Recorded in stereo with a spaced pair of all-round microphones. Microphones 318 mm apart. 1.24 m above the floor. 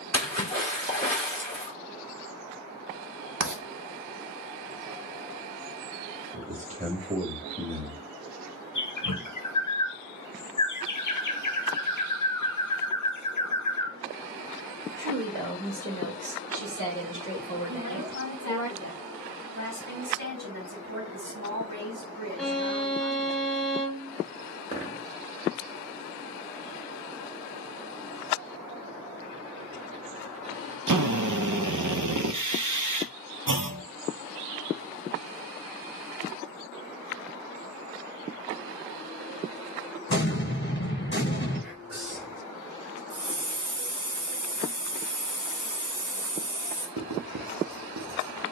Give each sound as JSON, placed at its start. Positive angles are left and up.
{"t": 0.1, "sound": "a splash", "side_deg": -50, "distance_m": 2.0}
{"t": 3.4, "sound": "writing", "side_deg": -75, "distance_m": 0.6}
{"t": 6.3, "sound": "a man speaking", "side_deg": -20, "distance_m": 1.5}
{"t": 8.8, "sound": "a bird", "side_deg": 65, "distance_m": 0.8}
{"t": 15.0, "sound": "a woman speaking", "side_deg": -40, "distance_m": 2.0}
{"t": 17.7, "sound": "a woman speaking", "side_deg": -55, "distance_m": 2.5}
{"t": 22.4, "sound": "a violin", "side_deg": 0, "distance_m": 0.7}
{"t": 24.7, "sound": "a dropped coin", "side_deg": -20, "distance_m": 0.9}
{"t": 30.9, "sound": "a drill", "side_deg": -70, "distance_m": 0.6}
{"t": 33.5, "sound": "a clunk", "side_deg": -75, "distance_m": 0.9}
{"t": 40.1, "sound": "an explosion", "side_deg": 35, "distance_m": 1.3}
{"t": 41.6, "sound": "whispering", "side_deg": -35, "distance_m": 2.0}
{"t": 43.1, "sound": "a hiss", "side_deg": -70, "distance_m": 1.0}
{"t": 47.0, "sound": "writing", "side_deg": -65, "distance_m": 0.7}